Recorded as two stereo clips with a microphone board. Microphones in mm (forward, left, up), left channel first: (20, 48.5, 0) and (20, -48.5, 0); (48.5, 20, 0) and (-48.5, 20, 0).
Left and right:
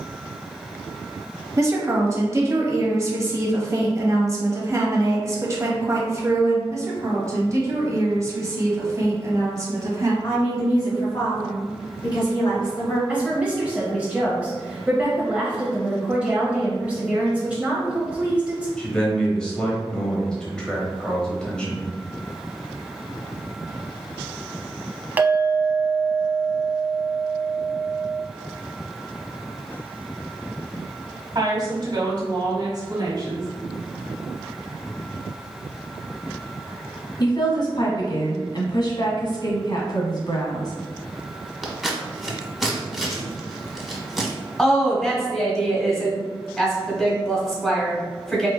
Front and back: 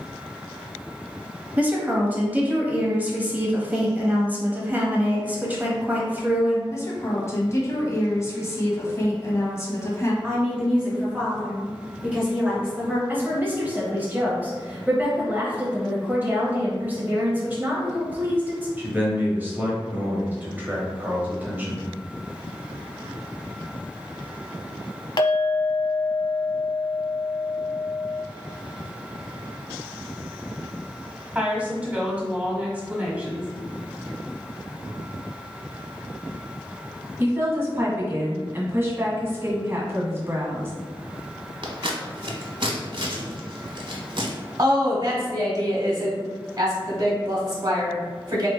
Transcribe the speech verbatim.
Mister Carleton, did your ears receive a faint announcement of ham and eggs which went quite through? And Mister Carleton, did your ears receive a faint announcement of ham? I made the music for Father because he likes the verb. As for Mister Southley's jokes, Rebecca laughed at them with a cordiality and perseverance which not a little pleased its. She then made a slight noise to attract Carl's attention. Tiresome to go into long explanations. He filled his pipe again and pushed back his skate cap from his brows. Oh, that's the idea, is it? Asked the big bluff squire. Forget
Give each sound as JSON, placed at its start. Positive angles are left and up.
{"t": 1.6, "sound": "a woman speaking", "azimuth_deg": -120, "distance_m": 1.1}
{"t": 6.7, "sound": "a woman speaking", "azimuth_deg": -45, "distance_m": 1.3}
{"t": 10.2, "sound": "a woman speaking", "azimuth_deg": 110, "distance_m": 1.7}
{"t": 13.1, "sound": "a woman speaking", "azimuth_deg": -145, "distance_m": 0.9}
{"t": 18.8, "sound": "a man speaking", "azimuth_deg": 155, "distance_m": 1.2}
{"t": 25.2, "sound": "a clink", "azimuth_deg": -20, "distance_m": 0.9}
{"t": 31.4, "sound": "a woman speaking", "azimuth_deg": -110, "distance_m": 1.4}
{"t": 37.2, "sound": "a woman speaking", "azimuth_deg": 120, "distance_m": 1.6}
{"t": 41.6, "sound": "scissors", "azimuth_deg": -175, "distance_m": 1.0}
{"t": 44.6, "sound": "a woman speaking", "azimuth_deg": 175, "distance_m": 1.1}